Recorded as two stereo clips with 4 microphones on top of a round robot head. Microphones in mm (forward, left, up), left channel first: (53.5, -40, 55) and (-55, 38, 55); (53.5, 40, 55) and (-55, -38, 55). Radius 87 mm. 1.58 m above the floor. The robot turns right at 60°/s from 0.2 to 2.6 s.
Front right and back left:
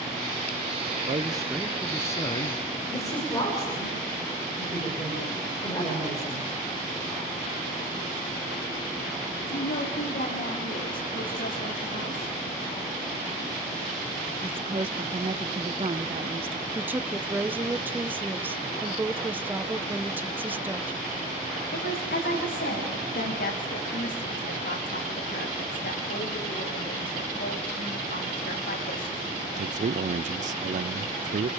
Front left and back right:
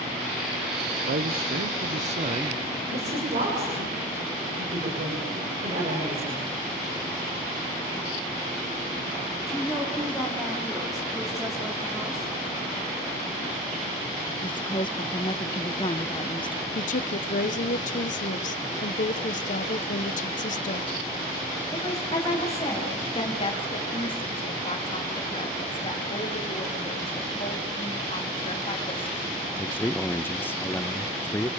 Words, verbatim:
Faz o centro do Sinai. This is the opposite of Deuteronomy eleven eighteen. Do you know who that man is who is dressed like a horse? I suppose Papa nothing can be done without Mister He took with Rosalie to his lips, and both were startled when he took his start. It was, as I was saying, then that's the instance of baptized with miracles that holy war faith that holy community on purified basis. Take three oranges, allow, three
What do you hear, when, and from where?
1.1 s a man speaking: 165° right, 1.2 m; by 2.8 s 75° right, 1.2 m
2.9 s a woman speaking: 100° right, 7 m
9.5 s a woman speaking: 55° right, 3.5 m
14.4 s a woman speaking: 95° left, 1.6 m
16.8 s a woman speaking: 65° left, 1.1 m
21.7 s a woman speaking: 35° right, 8.5 m
23.1 s a woman speaking: 15° right, 3.5 m
29.6 s a man speaking: 110° left, 0.5 m